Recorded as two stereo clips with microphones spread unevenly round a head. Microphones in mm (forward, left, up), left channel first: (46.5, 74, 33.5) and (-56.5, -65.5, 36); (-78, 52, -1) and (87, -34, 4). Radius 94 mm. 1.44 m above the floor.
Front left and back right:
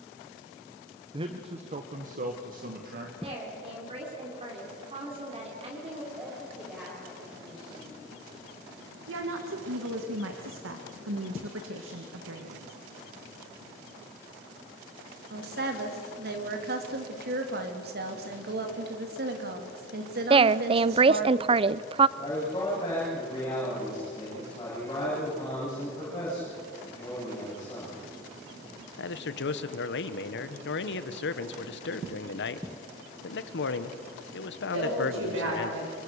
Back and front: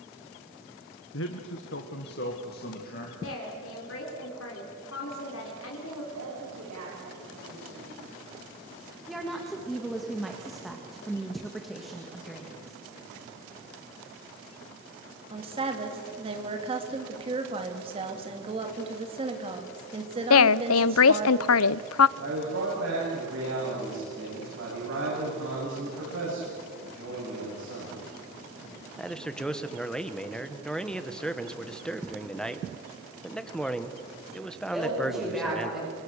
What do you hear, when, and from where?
1.1 s a man speaking: 170° left, 1.1 m; by 3.1 s 160° right, 2 m
3.2 s a woman speaking: 175° left, 4.5 m
6.1 s a woman speaking: 40° right, 6 m
9.1 s a woman speaking: 120° right, 1.9 m
15.3 s a woman speaking: 90° right, 3 m
20.3 s a woman speaking: 170° left, 0.5 m
22.2 s a man speaking: 15° right, 9.5 m
29.0 s a man speaking: 65° left, 1.4 m
34.7 s a woman speaking: 115° right, 7 m